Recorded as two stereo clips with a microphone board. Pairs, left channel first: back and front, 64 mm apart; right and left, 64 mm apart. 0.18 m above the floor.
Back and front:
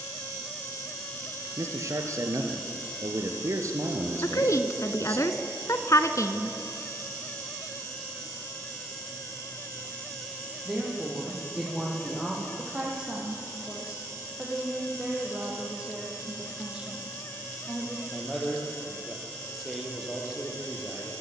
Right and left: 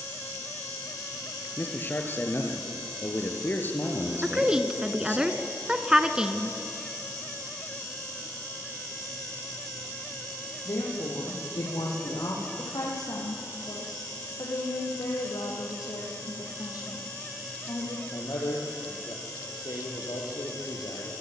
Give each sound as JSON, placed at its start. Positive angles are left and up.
{"t": 1.6, "sound": "a man speaking", "azimuth_deg": -35, "distance_m": 3.5}
{"t": 4.2, "sound": "a woman speaking", "azimuth_deg": 165, "distance_m": 1.7}
{"t": 10.7, "sound": "a woman speaking", "azimuth_deg": -95, "distance_m": 9.0}
{"t": 12.6, "sound": "a woman speaking", "azimuth_deg": -75, "distance_m": 7.0}
{"t": 18.1, "sound": "a man speaking", "azimuth_deg": -90, "distance_m": 6.5}